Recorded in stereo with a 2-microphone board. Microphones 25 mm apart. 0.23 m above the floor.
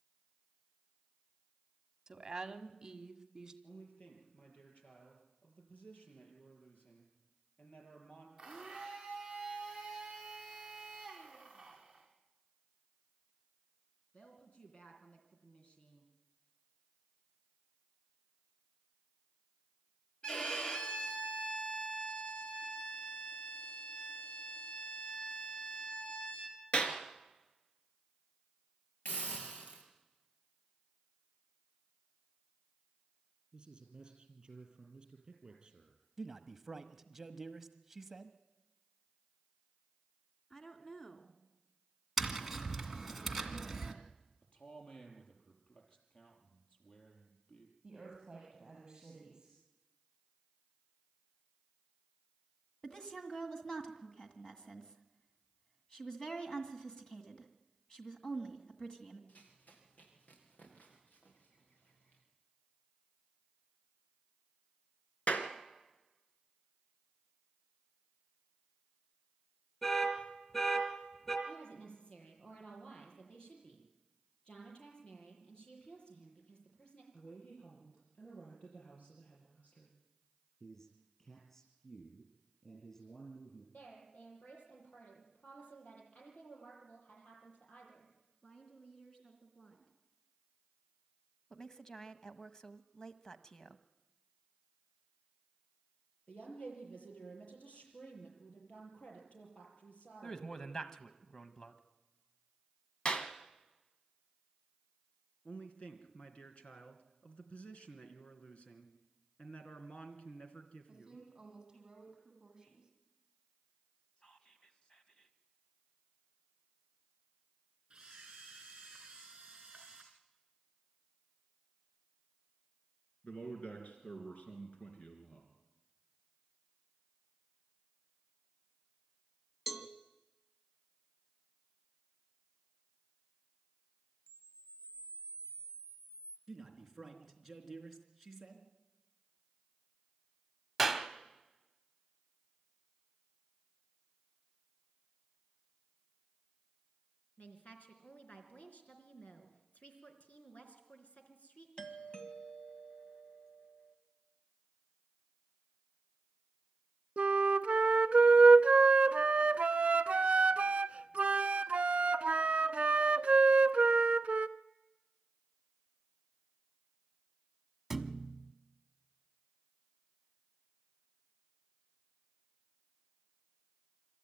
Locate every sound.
2.1 s a woman speaking: 25° right (ahead or behind), 1.3 m; by 3.5 s 20° right (ahead or behind), 2 m
3.6 s a man speaking: 75° left (ahead or behind), 7 m
8.4 s a blender: 10° right (ahead or behind), 7 m
14.1 s a woman speaking: 45° left (ahead or behind), 3 m
20.2 s a violin: 45° left (ahead or behind), 3.5 m
26.7 s a clap: 50° left (ahead or behind), 2.5 m
29.1 s a hiss: 75° left (ahead or behind), 5 m
33.5 s a man speaking: 35° right (ahead or behind), 5 m
36.2 s a man speaking: 10° right (ahead or behind), 1.0 m
40.5 s a woman speaking: 30° left (ahead or behind), 2.5 m
42.2 s tapping: 5° right (ahead or behind), 2 m
44.4 s a man speaking: 50° left (ahead or behind), 5 m
47.8 s a woman speaking: 25° right (ahead or behind), 6.5 m
52.8 s a woman speaking: 35° left (ahead or behind), 2.0 m
59.3 s running footsteps: 80° left, 7 m; by 62.2 s 70° left (ahead or behind), 8 m
65.3 s a clap: 65° left (ahead or behind), 2 m
69.8 s an alarm: 20° left (ahead or behind), 3.5 m
71.5 s a woman speaking: 35° left (ahead or behind), 7.5 m
77.1 s a woman speaking: 75° left (ahead or behind), 6.5 m
80.6 s a man speaking: 20° left (ahead or behind), 4.5 m
83.7 s a woman speaking: 80° left, 7.5 m
88.4 s a woman speaking: 30° left (ahead or behind), 2.5 m
91.5 s a woman speaking: 30° left (ahead or behind), 1.0 m
96.3 s a woman speaking: 60° left (ahead or behind), 6.5 m
100.2 s a man speaking: 25° left (ahead or behind), 1.2 m
103.0 s a clap: 35° left (ahead or behind), 1.7 m
105.5 s a man speaking: 50° left (ahead or behind), 3 m
110.9 s a woman speaking: 25° right (ahead or behind), 9.5 m
114.2 s whispering: 35° left (ahead or behind), 1.8 m
117.9 s a camera shutter: 35° right (ahead or behind), 5 m
123.2 s a man speaking: 65° left (ahead or behind), 3 m
129.7 s a cowbell: 5° right (ahead or behind), 1.7 m
134.3 s a camera shutter: 55° left (ahead or behind), 0.8 m
136.5 s a man speaking: centre (ahead or behind), 3.5 m
140.8 s a clap: 5° left (ahead or behind), 1.4 m
147.4 s a woman speaking: 65° left (ahead or behind), 3.5 m
151.8 s a doorbell: 35° left (ahead or behind), 1.8 m
157.2 s a flute: 65° right (ahead or behind), 0.5 m
167.9 s a thud: 5° right (ahead or behind), 0.8 m